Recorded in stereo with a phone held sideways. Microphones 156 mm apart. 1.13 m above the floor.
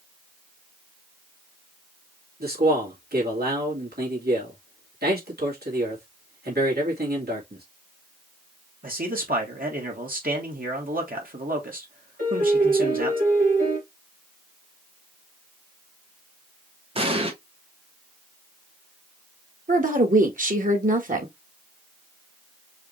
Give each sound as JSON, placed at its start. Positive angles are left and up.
{"t": 2.4, "sound": "a man speaking", "side_deg": -85, "distance_m": 2.5}
{"t": 8.8, "sound": "a man speaking", "side_deg": -65, "distance_m": 1.4}
{"t": 12.2, "sound": "a piano", "side_deg": -70, "distance_m": 2.5}
{"t": 16.9, "sound": "an explosion", "side_deg": -35, "distance_m": 1.3}
{"t": 19.7, "sound": "a woman speaking", "side_deg": -60, "distance_m": 1.4}